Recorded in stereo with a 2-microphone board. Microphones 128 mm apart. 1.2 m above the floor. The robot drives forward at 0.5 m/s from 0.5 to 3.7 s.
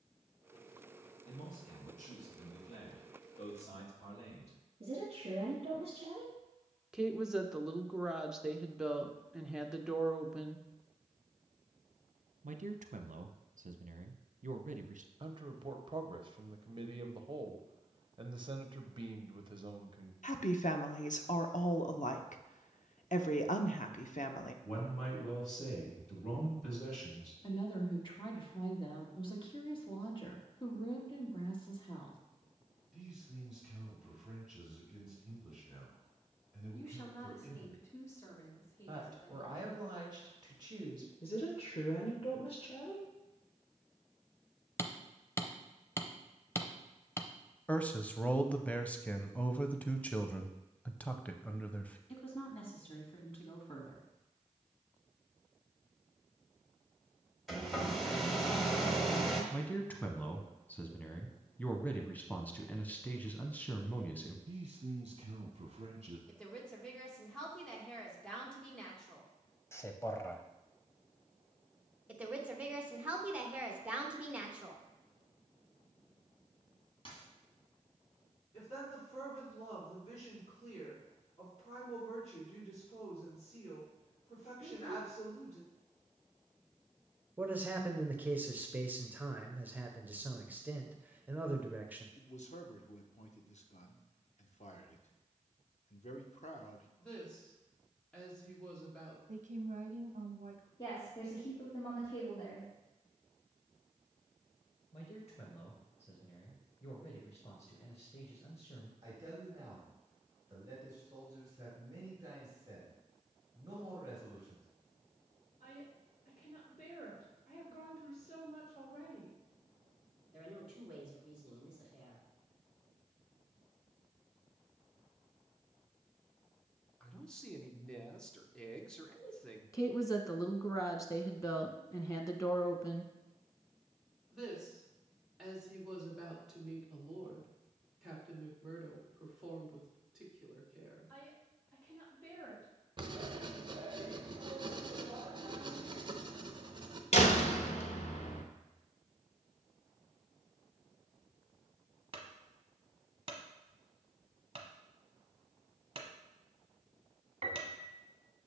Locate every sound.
1.3 s a man speaking: 75° left (ahead or behind), 2.0 m; by 4.6 s 55° left (ahead or behind), 2.5 m
4.8 s a woman speaking: 45° right (ahead or behind), 1.7 m
6.9 s a woman speaking: 5° right (ahead or behind), 0.7 m
12.4 s a man speaking: 75° right (ahead or behind), 0.6 m
15.2 s a man speaking: 40° right (ahead or behind), 0.7 m
20.2 s a woman speaking: 75° left (ahead or behind), 0.6 m
24.6 s a man speaking: 65° left (ahead or behind), 2.5 m
27.4 s a woman speaking: 40° left (ahead or behind), 1.4 m
32.9 s a man speaking: 5° right (ahead or behind), 3.5 m
36.7 s a woman speaking: 25° left (ahead or behind), 1.9 m
38.9 s a woman speaking: 30° right (ahead or behind), 1.9 m
41.2 s a woman speaking: 50° left (ahead or behind), 0.9 m
44.8 s hammering: 20° left (ahead or behind), 0.5 m
47.7 s a man speaking: 10° left (ahead or behind), 0.5 m
52.1 s a woman speaking: 50° left (ahead or behind), 1.8 m
57.5 s a hair dryer: centre (ahead or behind), 1.0 m
59.5 s a man speaking: 10° left (ahead or behind), 0.8 m
64.5 s a man speaking: 40° right (ahead or behind), 0.8 m
66.3 s a woman speaking: 5° left (ahead or behind), 1.7 m
69.7 s a man speaking: 20° left (ahead or behind), 0.6 m
72.1 s a woman speaking: 10° right (ahead or behind), 1.1 m
77.0 s a dropped coin: 45° left (ahead or behind), 2 m
78.5 s a woman speaking: 60° left (ahead or behind), 3.5 m
84.6 s a child speaking: 45° right (ahead or behind), 1.6 m
87.4 s a man speaking: 15° right (ahead or behind), 0.7 m
92.2 s a man speaking: 65° left (ahead or behind), 0.9 m
97.0 s a woman speaking: 10° left (ahead or behind), 2 m
99.3 s a woman speaking: 70° right (ahead or behind), 0.5 m
100.8 s a woman speaking: 35° left (ahead or behind), 1.7 m
104.9 s a man speaking: 55° left (ahead or behind), 1.3 m
109.0 s a man speaking: 25° right (ahead or behind), 2.5 m
115.6 s a woman speaking: 75° left (ahead or behind), 2.5 m
120.3 s a woman speaking: 5° right (ahead or behind), 3 m
127.0 s a man speaking: 5° left (ahead or behind), 0.9 m
129.7 s a woman speaking: 25° left (ahead or behind), 0.8 m
134.3 s a woman speaking: 5° right (ahead or behind), 2 m
141.1 s a woman speaking: 15° left (ahead or behind), 2.5 m
143.0 s writing: 35° right (ahead or behind), 0.6 m
147.1 s a door slam: 60° left (ahead or behind), 0.8 m
152.1 s a clunk: 45° right (ahead or behind), 0.9 m
157.4 s a piano: 50° right (ahead or behind), 0.9 m